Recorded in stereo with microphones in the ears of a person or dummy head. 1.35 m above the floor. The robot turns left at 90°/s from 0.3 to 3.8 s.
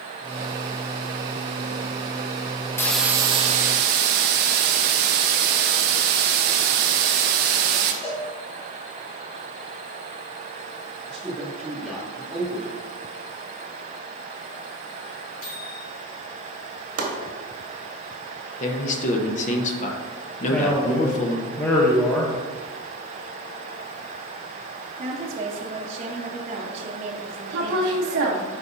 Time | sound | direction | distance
2.8 | a hiss | 15° left | 0.7 m
8.0 | a cowbell | 25° left (ahead or behind) | 2 m
11.1 | a man speaking | centre (ahead or behind) | 1.8 m
15.4 | a microwave | 80° left | 3 m
17.0 | chopping | 70° right (ahead or behind) | 1.4 m
18.6 | a man speaking | 40° left (ahead or behind) | 0.9 m
20.5 | a man speaking | 10° left (ahead or behind) | 0.7 m
25.0 | a woman speaking | 35° right (ahead or behind) | 0.8 m
27.5 | a woman speaking | 75° right (ahead or behind) | 0.8 m